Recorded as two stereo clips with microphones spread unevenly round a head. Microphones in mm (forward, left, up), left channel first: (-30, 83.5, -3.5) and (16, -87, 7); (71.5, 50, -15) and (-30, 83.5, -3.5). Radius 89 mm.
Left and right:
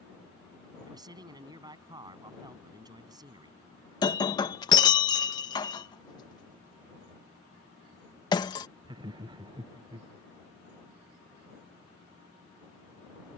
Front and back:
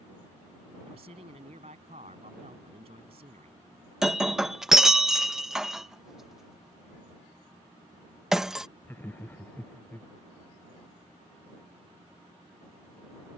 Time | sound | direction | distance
0.9 | a man speaking | 145° right | ?
4.0 | breaking glass | 110° left | ?
8.8 | laughter | 85° right | ?